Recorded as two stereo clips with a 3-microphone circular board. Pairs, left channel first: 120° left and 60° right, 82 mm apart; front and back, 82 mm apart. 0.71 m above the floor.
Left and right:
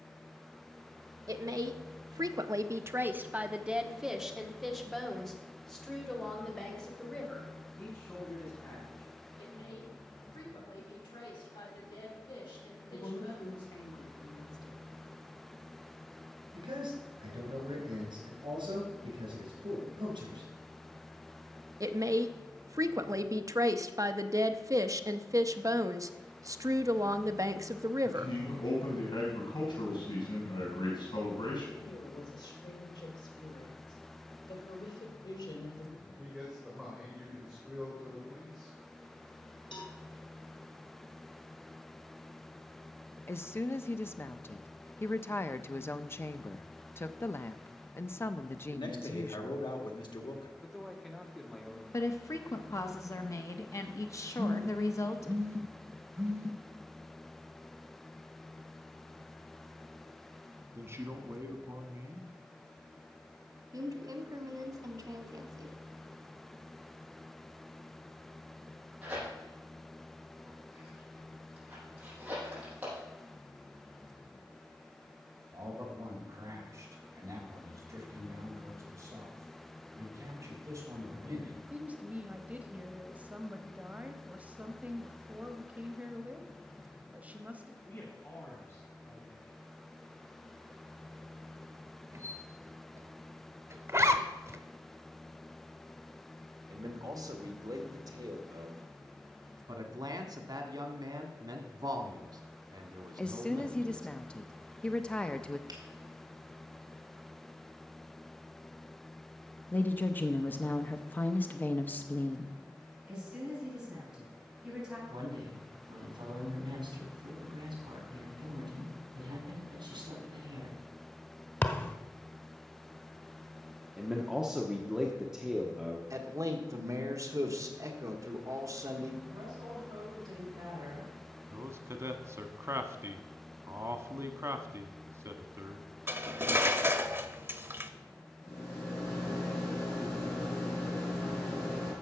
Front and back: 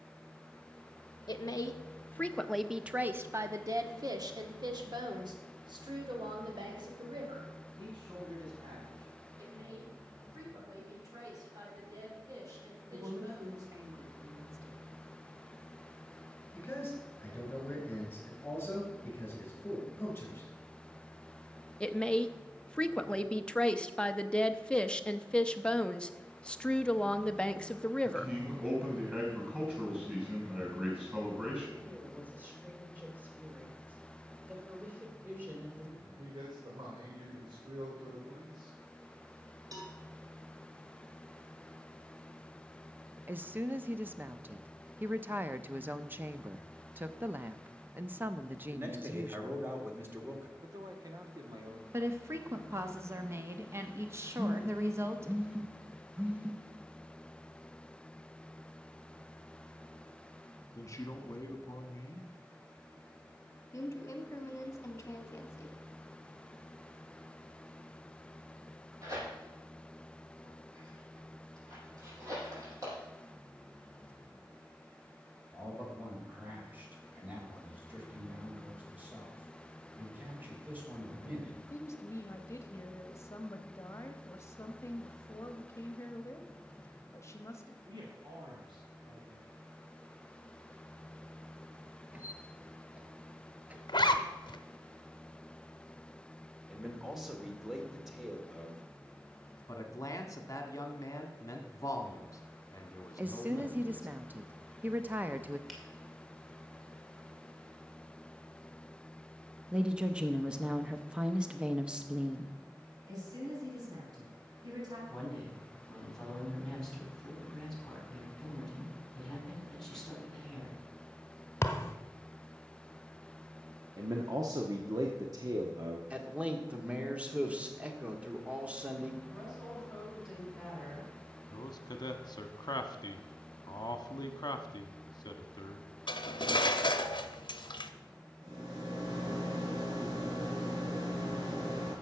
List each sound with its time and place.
1.3 s a woman speaking: 25° right, 1.0 m; by 7.5 s 160° right, 3 m
7.8 s a man speaking: straight behind, 6 m
9.4 s a woman speaking: 140° left, 4.5 m
12.9 s a woman speaking: 135° left, 1.9 m
16.5 s a man speaking: 65° right, 5 m
21.8 s a woman speaking: 70° right, 0.7 m
28.0 s a man speaking: 110° left, 5 m
31.8 s a woman speaking: 115° left, 3.5 m
36.0 s a man speaking: 150° right, 3 m
39.7 s a cowbell: 145° left, 2 m
43.3 s a woman speaking: 140° left, 0.5 m
48.7 s a man speaking: 120° left, 1.9 m
50.6 s a man speaking: 155° right, 1.7 m
51.9 s a woman speaking: 140° left, 1.0 m
54.4 s a phone buzzing: 115° right, 1.7 m
60.8 s a man speaking: 20° right, 1.5 m
63.7 s a woman speaking: 45° right, 1.7 m
69.0 s tearing paper: 130° right, 6.5 m
75.5 s a man speaking: 110° right, 3.5 m
81.7 s a woman speaking: 5° right, 1.2 m
87.8 s a man speaking: 175° left, 2 m
92.1 s a squeak: 110° right, 1.2 m
93.9 s a zipper: 10° right, 0.8 m
96.7 s a man speaking: 95° right, 2 m
99.7 s a man speaking: 40° right, 1.6 m
103.2 s a woman speaking: 175° left, 0.6 m
105.7 s a finger snap: 90° right, 2.5 m
109.7 s a woman speaking: 120° left, 0.7 m
113.1 s a woman speaking: 140° right, 6.5 m
115.1 s a man speaking: 85° right, 4.5 m
121.6 s a thud: 55° left, 0.9 m
124.0 s a man speaking: 145° right, 1.0 m
126.1 s a man speaking: 105° right, 1.4 m
129.3 s a woman speaking: 95° right, 7 m
131.5 s a man speaking: 10° right, 1.1 m
136.1 s cutlery clinking: straight ahead, 0.8 m
138.4 s a rattle: straight behind, 5.5 m